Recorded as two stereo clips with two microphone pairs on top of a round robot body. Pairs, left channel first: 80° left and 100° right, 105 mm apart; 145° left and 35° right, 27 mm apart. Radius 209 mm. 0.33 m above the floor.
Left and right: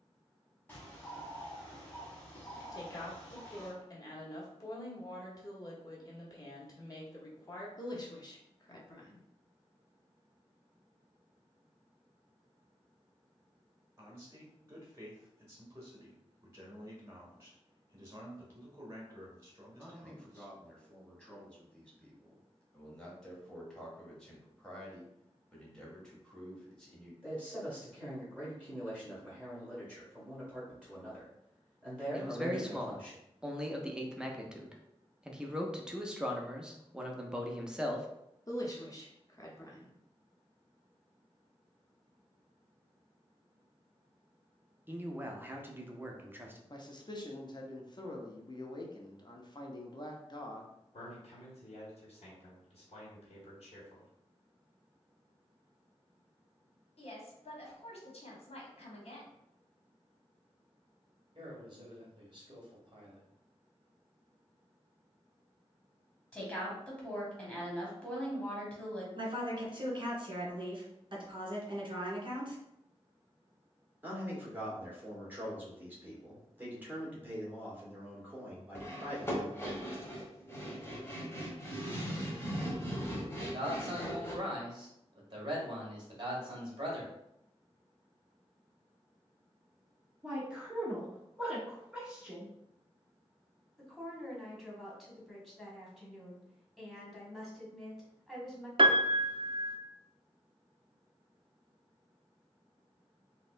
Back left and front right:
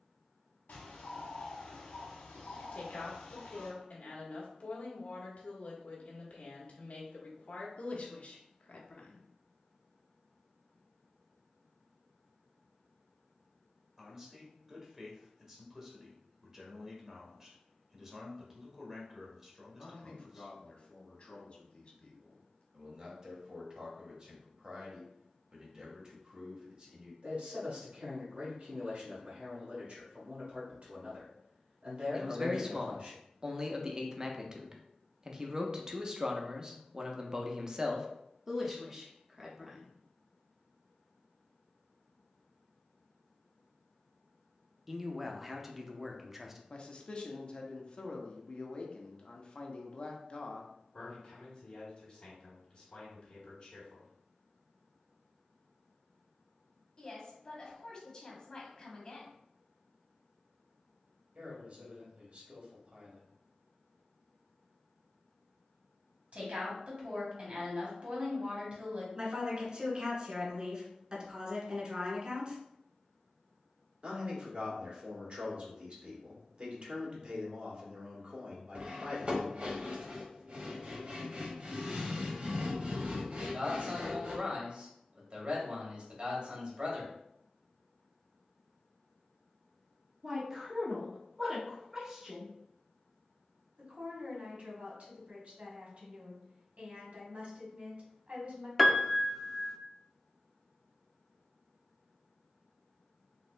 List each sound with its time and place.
0.7 s a bird: 150° left, 0.5 m
2.7 s a woman speaking: 130° left, 1.5 m
7.8 s a woman speaking: 125° left, 1.2 m
14.0 s a man speaking: 80° right, 1.5 m
19.8 s a man speaking: 165° left, 1.6 m
22.7 s a man speaking: 10° right, 1.8 m
27.2 s a man speaking: 30° right, 1.9 m
32.1 s a man speaking: 45° right, 0.9 m
38.5 s a woman speaking: 30° left, 1.2 m
44.9 s a man speaking: 95° right, 0.9 m
46.7 s a man speaking: 110° left, 1.0 m
50.9 s a man speaking: 85° left, 1.8 m
57.0 s a woman speaking: 85° left, 1.6 m
61.4 s a man speaking: 65° right, 2 m
66.3 s a woman speaking: 15° right, 1.7 m
69.2 s a woman speaking: 80° right, 2.0 m
74.0 s a man speaking: 40° right, 2 m
78.8 s cutlery clinking: 10° left, 1.1 m
83.3 s a man speaking: 65° right, 1.9 m
90.2 s a woman speaking: 55° right, 1.4 m
93.8 s a woman speaking: 20° right, 1.9 m
98.8 s a piano: 115° right, 0.6 m